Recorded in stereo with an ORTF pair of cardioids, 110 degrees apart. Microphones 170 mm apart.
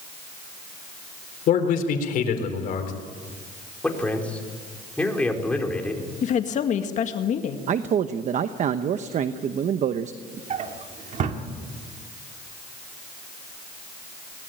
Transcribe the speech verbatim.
Lord Wisbeach hated little dogs. Footprints, nearly obliterated. You've had so many special meetings. I told you that I found your strength with women voters.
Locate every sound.
1.5 s a man speaking: 65° left, 3.5 m
3.8 s a man speaking: 10° left, 4.5 m
6.2 s a woman speaking: 50° left, 2 m
7.7 s a man speaking: 50° right, 1.0 m
10.5 s a drawer: 50° right, 2 m